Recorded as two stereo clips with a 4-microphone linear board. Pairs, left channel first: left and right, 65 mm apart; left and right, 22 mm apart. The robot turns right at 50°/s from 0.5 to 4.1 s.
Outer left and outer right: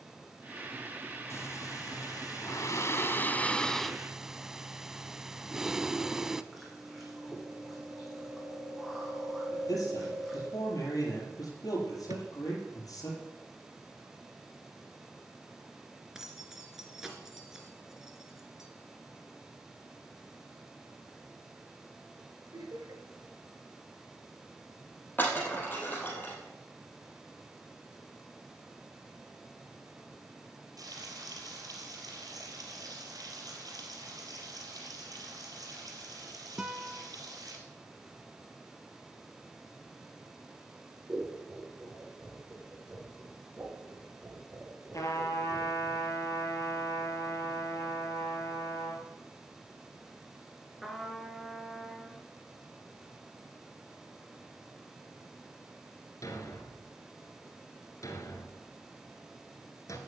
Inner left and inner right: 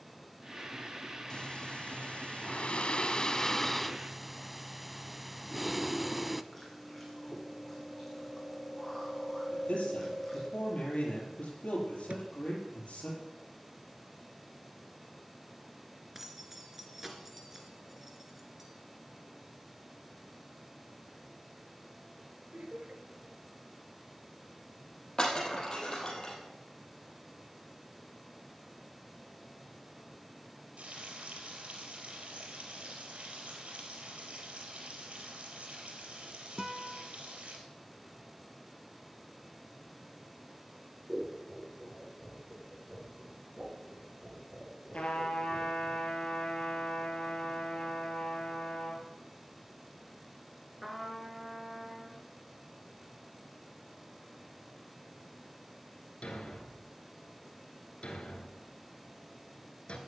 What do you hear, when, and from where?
1.3 s breathing: 45° left, 0.6 m; by 6.4 s 175° right, 0.6 m
6.5 s chewing: centre (ahead or behind), 4 m
9.5 s a man speaking: 65° left (ahead or behind), 6 m
12.1 s a thud: 75° right (ahead or behind), 0.8 m
16.1 s keys jangling: 10° right (ahead or behind), 2.5 m
22.5 s laughter: 75° right (ahead or behind), 4 m
25.2 s breaking glass: 30° left (ahead or behind), 5 m
30.8 s frying: 70° right (ahead or behind), 4 m
36.6 s a guitar: 20° right (ahead or behind), 1.0 m
41.1 s scissors: 30° right (ahead or behind), 4.5 m
44.9 s a trumpet: 55° left (ahead or behind), 2.5 m
50.8 s a trumpet: centre (ahead or behind), 2.5 m
56.2 s a thud: 55° left (ahead or behind), 2.0 m